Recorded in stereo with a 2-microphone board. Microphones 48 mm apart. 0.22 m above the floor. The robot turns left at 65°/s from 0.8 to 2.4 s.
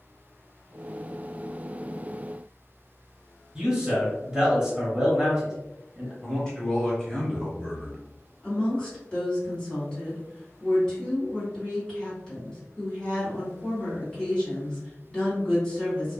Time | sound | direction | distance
3.5 | a man speaking | 20° right (ahead or behind) | 1.5 m
6.2 | a man speaking | 15° left (ahead or behind) | 1.0 m
8.4 | a woman speaking | 15° left (ahead or behind) | 2.0 m